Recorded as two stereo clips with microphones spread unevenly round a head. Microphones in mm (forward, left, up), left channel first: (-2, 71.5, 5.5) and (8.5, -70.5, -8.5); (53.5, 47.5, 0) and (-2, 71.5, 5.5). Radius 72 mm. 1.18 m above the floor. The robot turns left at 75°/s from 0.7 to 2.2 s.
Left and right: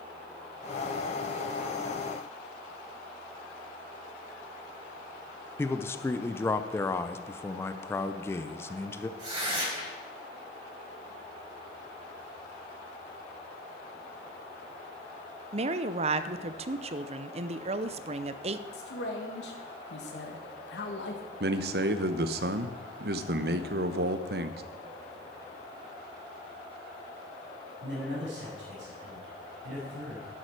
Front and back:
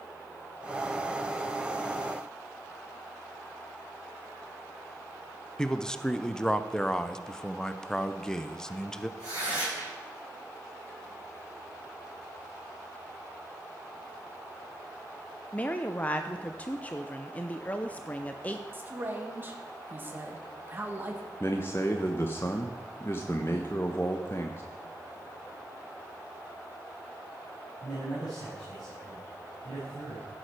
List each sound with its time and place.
5.6 s a man speaking: 30° left, 0.6 m
9.2 s tearing paper: 145° right, 6 m
15.5 s a woman speaking: 85° right, 0.5 m
18.7 s a man speaking: 100° left, 1.7 m
21.4 s a man speaking: 90° right, 0.8 m
27.8 s a man speaking: 85° right, 5 m